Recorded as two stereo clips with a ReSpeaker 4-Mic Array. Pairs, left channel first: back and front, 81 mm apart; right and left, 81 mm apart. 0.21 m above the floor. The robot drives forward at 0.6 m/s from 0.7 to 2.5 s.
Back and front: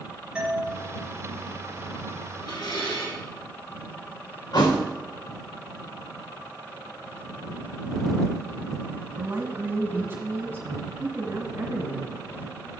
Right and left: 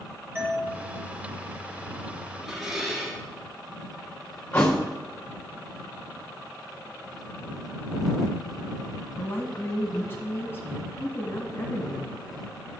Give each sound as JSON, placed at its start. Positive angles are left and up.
{"t": 0.3, "sound": "a doorbell", "azimuth_deg": 65, "distance_m": 2.0}
{"t": 2.4, "sound": "dishes clattering", "azimuth_deg": 175, "distance_m": 1.9}
{"t": 4.5, "sound": "a thud", "azimuth_deg": -160, "distance_m": 1.4}
{"t": 9.2, "sound": "a woman speaking", "azimuth_deg": -45, "distance_m": 1.4}